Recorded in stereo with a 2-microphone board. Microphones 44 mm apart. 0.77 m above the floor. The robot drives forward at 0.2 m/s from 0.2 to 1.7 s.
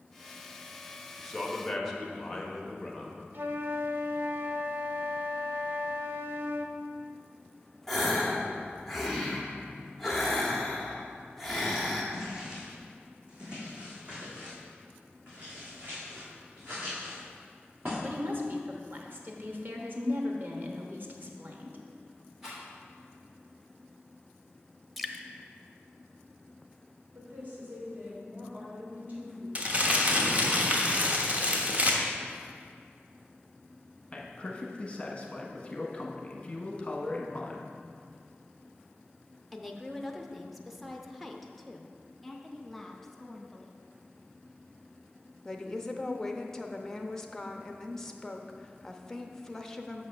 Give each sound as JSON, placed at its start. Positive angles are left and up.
{"t": 1.2, "sound": "a man speaking", "side_deg": 5, "distance_m": 1.1}
{"t": 3.3, "sound": "a flute", "side_deg": -55, "distance_m": 0.6}
{"t": 7.9, "sound": "a gasp", "side_deg": 5, "distance_m": 1.2}
{"t": 12.1, "sound": "footsteps", "side_deg": -15, "distance_m": 2.5}
{"t": 18.0, "sound": "a woman speaking", "side_deg": -50, "distance_m": 1.1}
{"t": 22.4, "sound": "a rattle", "side_deg": -10, "distance_m": 2.5}
{"t": 25.0, "sound": "dripping", "side_deg": 0, "distance_m": 0.6}
{"t": 27.1, "sound": "a woman speaking", "side_deg": -45, "distance_m": 3.0}
{"t": 29.6, "sound": "crumpling", "side_deg": -35, "distance_m": 1.1}
{"t": 34.1, "sound": "a man speaking", "side_deg": 25, "distance_m": 1.0}
{"t": 39.5, "sound": "a woman speaking", "side_deg": 0, "distance_m": 0.7}
{"t": 42.2, "sound": "a woman speaking", "side_deg": 5, "distance_m": 0.8}
{"t": 45.5, "sound": "a woman speaking", "side_deg": 10, "distance_m": 0.7}